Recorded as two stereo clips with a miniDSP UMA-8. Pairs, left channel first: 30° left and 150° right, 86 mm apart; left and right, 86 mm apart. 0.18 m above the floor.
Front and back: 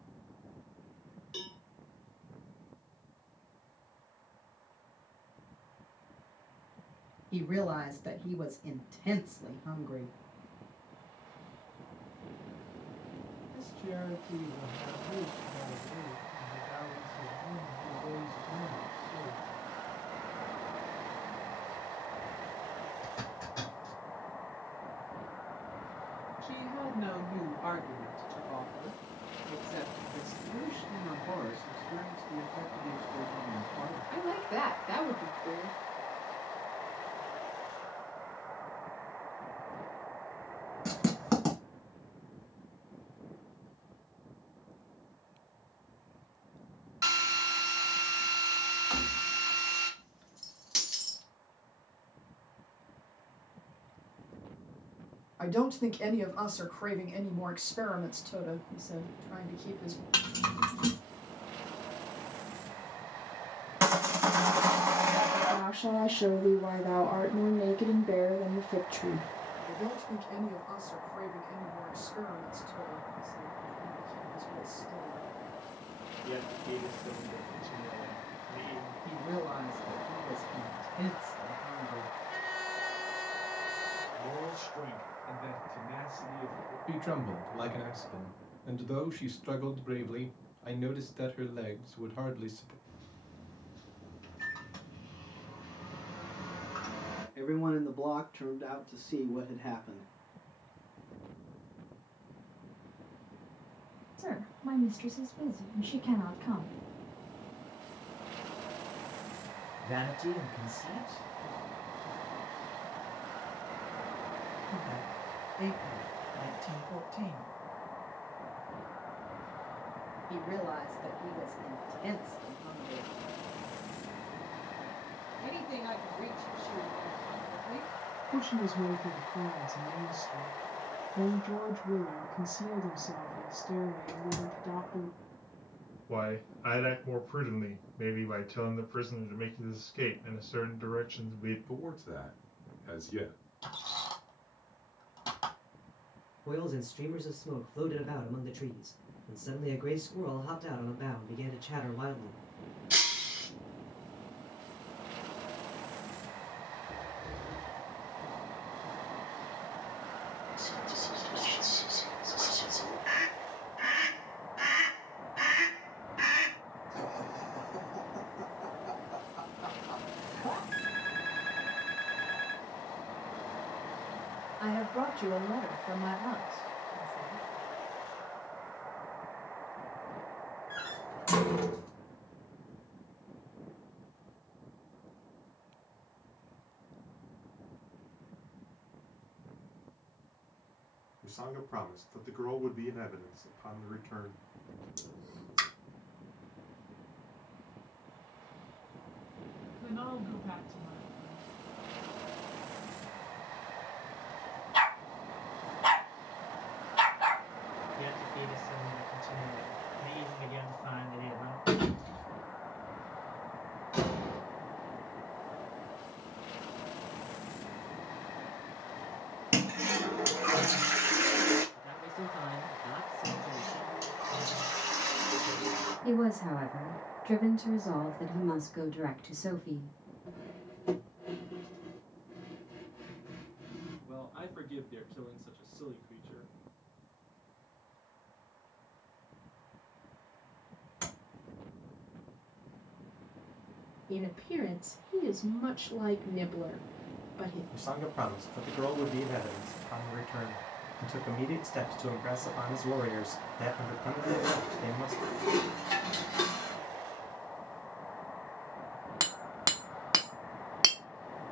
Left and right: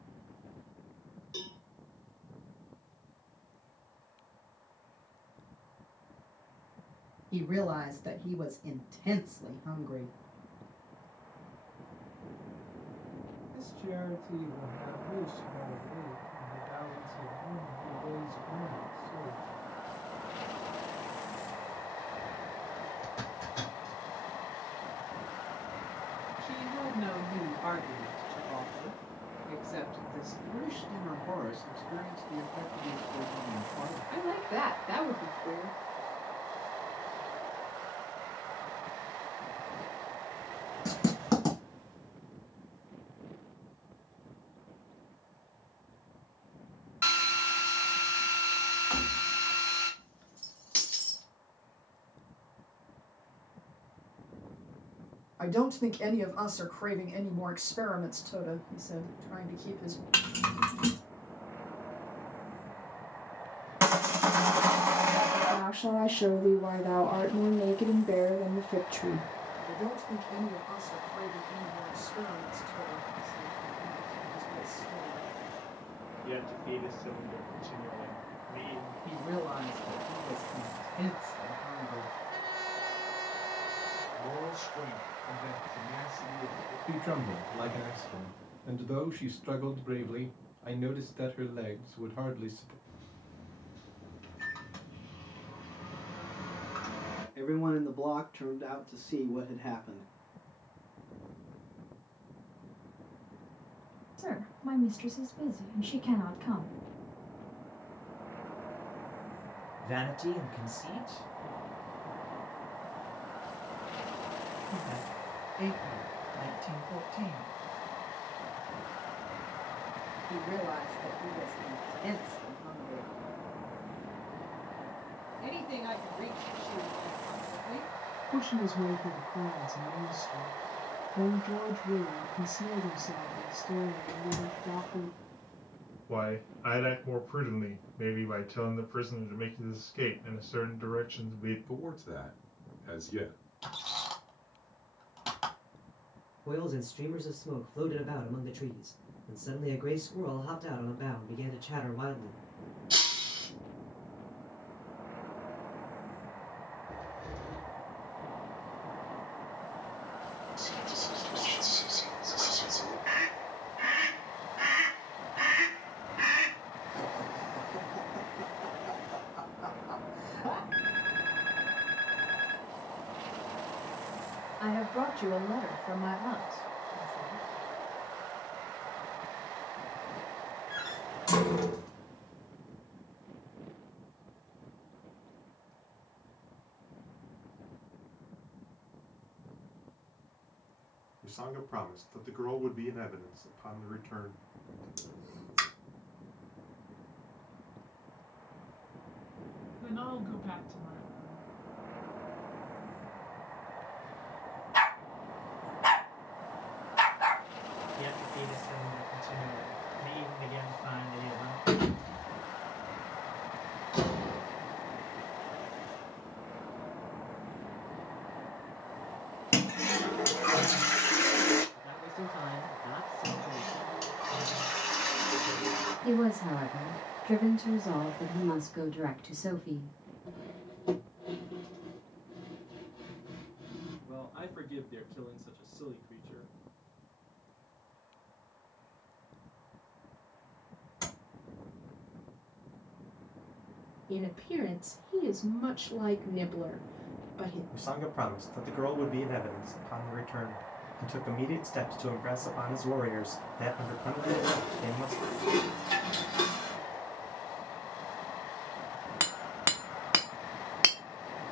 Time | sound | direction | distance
1.3 | a cowbell | 60° right | 1.1 m
7.3 | a woman speaking | 95° right | 1.1 m
13.5 | a man speaking | 75° right | 1.2 m
23.0 | a zipper | 55° left | 2 m
26.4 | a woman speaking | 5° left | 1.1 m
30.4 | a man speaking | 25° left | 1.1 m
34.1 | a woman speaking | 40° right | 1.1 m
40.9 | writing | 110° left | 1.5 m
47.0 | a drill | 135° right | 1.1 m
48.9 | keys jangling | 130° left | 0.8 m
55.4 | a woman speaking | 85° left | 1.3 m
60.1 | a rattle | 35° left | 1.2 m
63.8 | sawing | 120° right | 0.6 m
65.5 | a woman speaking | 60° left | 1.2 m
69.6 | a woman speaking | 75° left | 1.7 m
76.2 | a man speaking | 25° left | 1.5 m
79.0 | a woman speaking | 165° right | 1.4 m
82.3 | a trumpet | 70° right | 0.7 m
84.2 | a man speaking | 85° left | 1.9 m
86.9 | a man speaking | 60° right | 1.0 m
92.8 | a microwave | 50° left | 1.6 m
97.3 | a man speaking | 65° left | 1.1 m
104.2 | a woman speaking | 155° right | 1.3 m
109.8 | a man speaking | 170° right | 1.5 m
114.7 | a woman speaking | 145° right | 1.3 m
120.3 | a woman speaking | 30° right | 1.0 m
125.4 | a woman speaking | 30° left | 2.0 m
128.3 | a woman speaking | 65° left | 2 m
134.1 | a crack | 100° left | 1.2 m
136.1 | a man speaking | 35° left | 2 m
141.7 | a man speaking | 70° left | 2 m
143.6 | a squeak | 5° right | 1.0 m
146.4 | a man speaking | 55° left | 2 m
152.9 | breaking glass | 80° right | 1.0 m
156.9 | a cupboard door | 165° right | 0.8 m
160.6 | whispering | straight ahead | 1.3 m
163.1 | a scream | 45° right | 1.1 m
166.9 | laughter | 35° left | 2.0 m
170.7 | a phone ringing | 40° right | 0.8 m
174.6 | a woman speaking | 155° left | 1.0 m
180.7 | a door slam | 85° left | 1.2 m
191.2 | a man speaking | 30° left | 1.9 m
195.0 | a pop | 140° right | 0.7 m
199.8 | a woman speaking | 165° right | 1.7 m
204.7 | a dog barking | 35° left | 2.0 m
208.0 | a man speaking | 50° left | 1.9 m
211.7 | a thud | 45° left | 1.9 m
213.9 | a door slam | 95° left | 1.5 m
219.5 | a toilet flushing | 150° left | 0.6 m
221.8 | a man speaking | 65° left | 2.5 m
223.2 | a toilet flushing | 175° left | 1.3 m
226.0 | a woman speaking | 30° right | 1.3 m
230.3 | cutlery clinking | 90° left | 1.2 m
234.1 | a man speaking | 95° left | 2 m
241.0 | tapping | 80° left | 2 m
244.1 | a woman speaking | 65° left | 2.0 m
247.7 | a man speaking | 135° left | 1.5 m
254.2 | dishes clattering | 70° left | 1.6 m
259.2 | hammering | 140° right | 0.6 m